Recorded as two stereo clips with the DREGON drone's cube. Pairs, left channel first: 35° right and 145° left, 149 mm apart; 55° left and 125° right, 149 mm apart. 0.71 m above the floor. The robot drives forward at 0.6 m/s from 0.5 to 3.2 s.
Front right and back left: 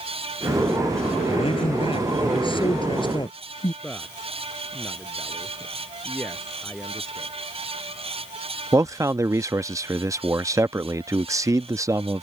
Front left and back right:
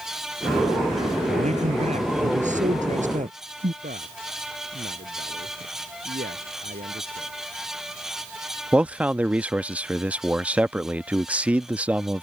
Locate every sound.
1.4 s a man speaking: 85° right; by 3.7 s 90° right
3.8 s a man speaking: 120° right
8.7 s a man speaking: 170° left